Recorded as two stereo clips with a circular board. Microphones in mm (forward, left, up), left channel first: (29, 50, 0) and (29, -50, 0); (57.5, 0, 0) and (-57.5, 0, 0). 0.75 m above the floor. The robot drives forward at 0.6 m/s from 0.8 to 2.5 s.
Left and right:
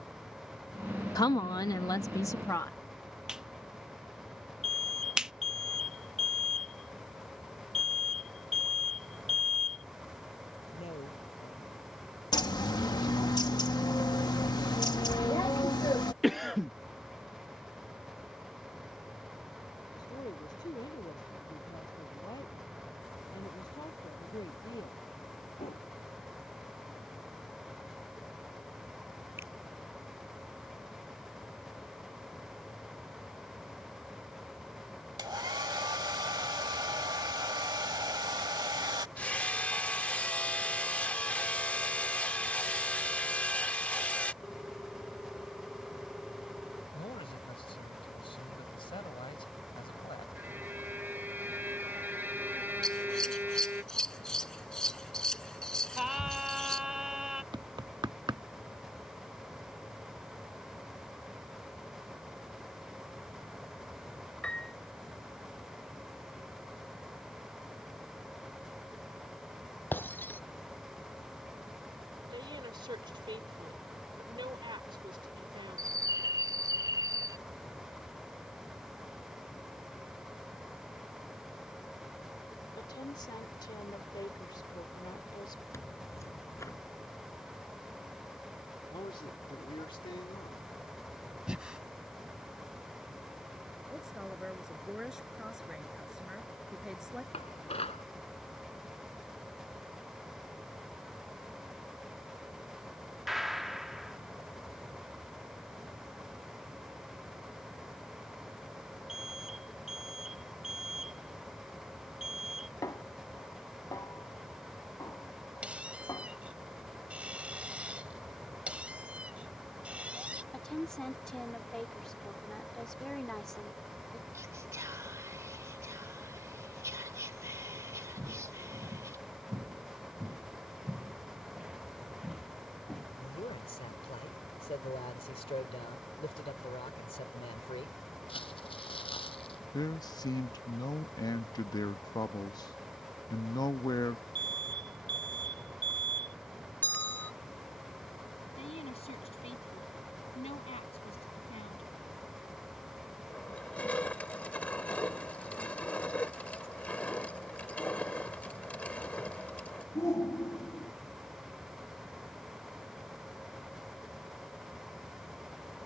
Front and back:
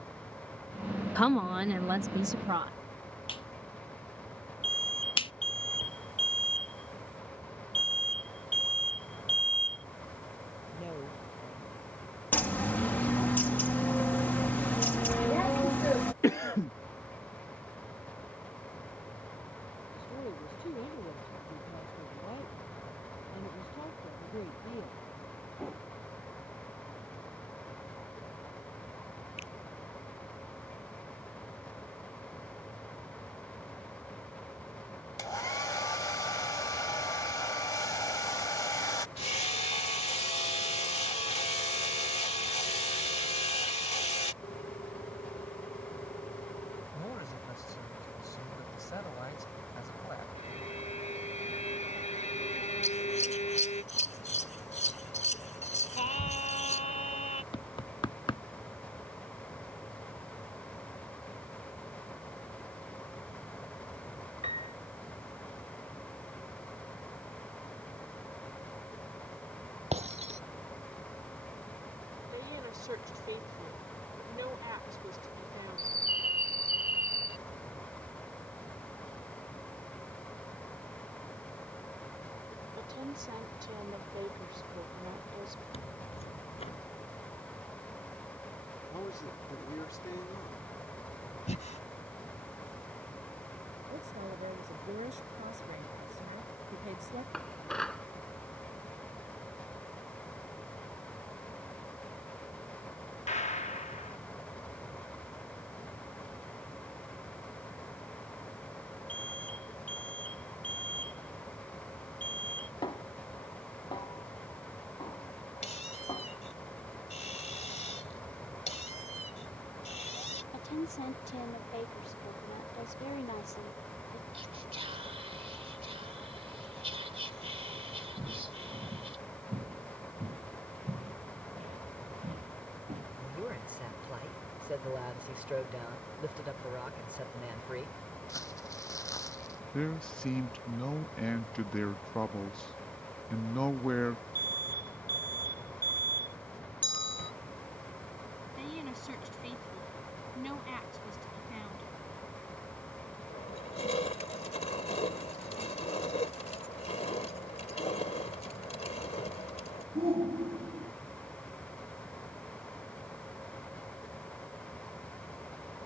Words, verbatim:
Come on and let's be surprised. Diana searched faithfully, but no axe was to be found. A ten cent tin of baker's coconut was... How is it that we are staying on? Oliver was a boorish, cross-grained customer who paid slightly... A ten cent tin of baker's coconut does very nicely. It's time, time, judgment. Well, you're in sad plight, said the lad as he strode down, lifted up the rock, and set the man free. There seemed no end to their troubles, and nowhere... Diana searched faithfully, but no axe was to be found.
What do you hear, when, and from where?
1.1 s a woman speaking: 70° left; by 2.8 s 145° left
3.3 s a clap: 10° right
4.6 s an alarm: 85° right
10.7 s a woman speaking: 80° left
12.3 s a bird: 70° left
16.2 s a cough: 5° right
19.9 s a woman speaking: 45° left
25.6 s a whoosh: 90° left
29.4 s a finger snap: 25° right
35.2 s a hair dryer: 55° right
39.2 s hammering: 15° left
44.4 s a ringtone: 5° left
46.9 s a man speaking: 60° left
50.4 s a violin: 20° right
52.8 s scissors: 5° left
56.0 s singing: 5° right
57.5 s knocking: 45° right
64.4 s a piano: 170° left
69.9 s breaking glass: 160° left
72.3 s a woman speaking: 125° right
75.8 s a bird: 35° right
82.8 s a woman speaking: 135° left
85.7 s tearing paper: 30° left
88.9 s a man speaking: 55° left
91.5 s breathing: 10° right
93.9 s a woman speaking: 175° right
97.3 s dishes clattering: 85° left
103.3 s a gunshot: straight ahead
109.1 s an alarm: 80° left
112.8 s a snare drum: 40° left
115.6 s a squeak: 10° right
120.5 s a woman speaking: 5° left
124.3 s whispering: 150° right
128.2 s footsteps: 135° right; by 133.0 s 175° left
133.2 s a man speaking: 105° left
138.3 s crumpling: 65° left
139.7 s a man speaking: 80° left
144.3 s an alarm: 120° right
146.8 s a bell: 20° left
148.6 s a woman speaking: 90° left
153.3 s crushing: 15° left
159.9 s a shout: 150° left